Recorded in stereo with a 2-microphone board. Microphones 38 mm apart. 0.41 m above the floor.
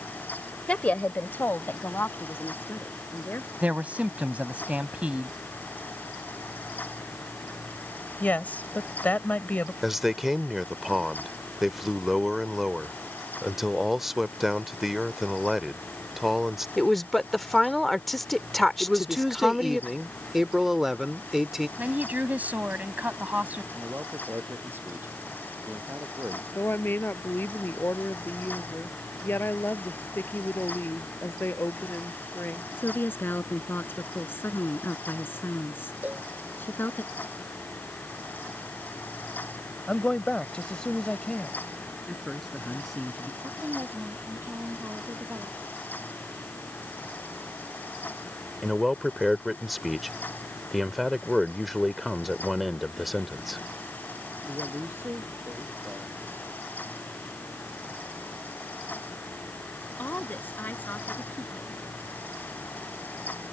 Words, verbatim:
Nepia had been told that Golofsky was in that study, and there... There were symptoms of a stampede. Yes, but that might be able... As they came near the pond, they flew lower and lower, until all swept down to the earth and alighted, tall and... It was but the final artistic touch. It was to this Tuesday comedy evening, April eleventh, eighteen... Then he drew his sword and cut the hostage. In a well-prepared written speech, the emphatic words... Though I may not believe in the order of the universe, yet I love the sticky little leaves as they open in spring. Sylvia's galloping thoughts were pulled suddenly up by his silence. She felt that... I'm going back just as soon as I can. At first, the Huns seemed to be accepting resonance and telling how it developed. In a well-prepared written speech, the emphatic word usually comes at one end of the sentence. The elusive All this I saw through the keyhole.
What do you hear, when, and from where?
0.7 s a woman speaking: 35° left (ahead or behind); by 3.5 s 75° left (ahead or behind)
3.6 s a man speaking: 40° right (ahead or behind)
8.2 s a woman speaking: 50° left (ahead or behind)
9.8 s a man speaking: 5° right (ahead or behind)
16.8 s a woman speaking: 5° left (ahead or behind)
18.8 s a man speaking: 10° right (ahead or behind)
21.8 s a woman speaking: 50° right (ahead or behind)
23.7 s a man speaking: 80° right
26.6 s a woman speaking: 70° left (ahead or behind)
32.8 s a woman speaking: 75° left (ahead or behind)
36.0 s a cowbell: 55° right (ahead or behind)
39.9 s a man speaking: 20° left (ahead or behind)
42.1 s a man speaking: centre (ahead or behind)
43.4 s a woman speaking: 70° right (ahead or behind)
48.6 s a man speaking: centre (ahead or behind)
54.5 s a woman speaking: 85° right
60.0 s a woman speaking: 55° left (ahead or behind)